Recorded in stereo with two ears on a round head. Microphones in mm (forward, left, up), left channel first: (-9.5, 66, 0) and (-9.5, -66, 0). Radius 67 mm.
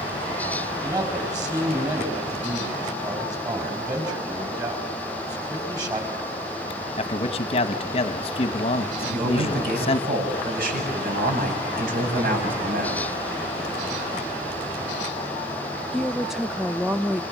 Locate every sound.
0.8 s a man speaking: 25° right (ahead or behind), 4.5 m
7.0 s a man speaking: 40° left (ahead or behind), 1.4 m
9.0 s a man speaking: 60° right (ahead or behind), 7.5 m
15.9 s a woman speaking: 5° right (ahead or behind), 0.6 m